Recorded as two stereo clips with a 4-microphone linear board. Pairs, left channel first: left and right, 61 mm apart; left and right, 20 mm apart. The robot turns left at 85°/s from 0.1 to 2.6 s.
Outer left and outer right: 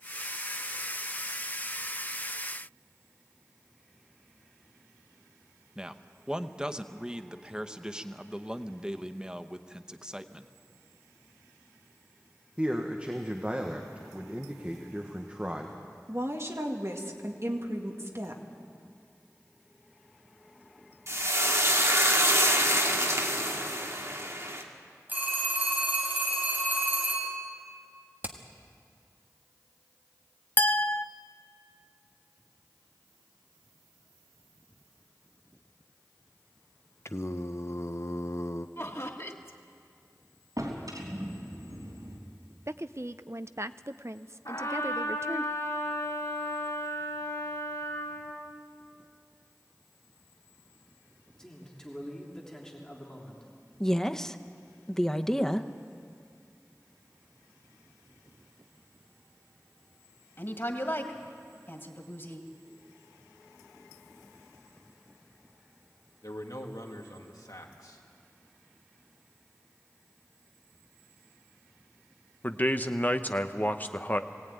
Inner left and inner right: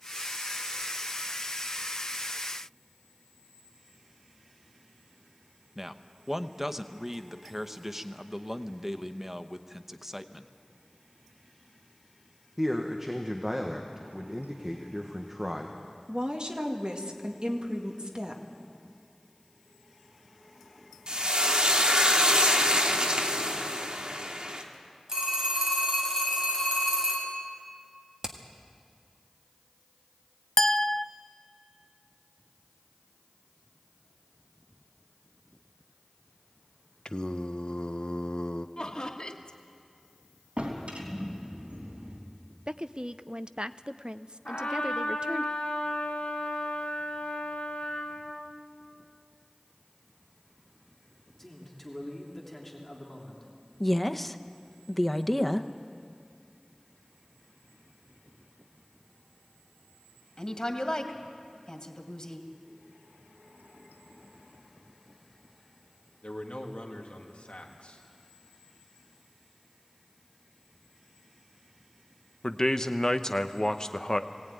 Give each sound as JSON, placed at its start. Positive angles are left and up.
{"t": 5.8, "sound": "a man speaking", "side_deg": -15, "distance_m": 0.8}
{"t": 12.6, "sound": "a man speaking", "side_deg": -20, "distance_m": 1.3}
{"t": 16.1, "sound": "a woman speaking", "side_deg": -50, "distance_m": 2.0}
{"t": 21.1, "sound": "frying", "side_deg": -50, "distance_m": 1.9}
{"t": 25.1, "sound": "a phone ringing", "side_deg": -30, "distance_m": 5.5}
{"t": 28.2, "sound": "hammering", "side_deg": -30, "distance_m": 1.5}
{"t": 30.6, "sound": "a clink", "side_deg": 30, "distance_m": 0.5}
{"t": 37.0, "sound": "singing", "side_deg": 45, "distance_m": 0.6}
{"t": 38.8, "sound": "laughter", "side_deg": 45, "distance_m": 1.6}
{"t": 40.6, "sound": "a drawer", "side_deg": -75, "distance_m": 3.5}
{"t": 42.7, "sound": "a woman speaking", "side_deg": -50, "distance_m": 0.6}
{"t": 44.5, "sound": "a trumpet", "side_deg": 75, "distance_m": 3.0}
{"t": 51.4, "sound": "a man speaking", "side_deg": 10, "distance_m": 3.0}
{"t": 53.8, "sound": "a woman speaking", "side_deg": 10, "distance_m": 0.8}
{"t": 60.4, "sound": "a woman speaking", "side_deg": 40, "distance_m": 2.0}
{"t": 66.2, "sound": "a man speaking", "side_deg": 75, "distance_m": 2.5}
{"t": 72.4, "sound": "a man speaking", "side_deg": 30, "distance_m": 0.9}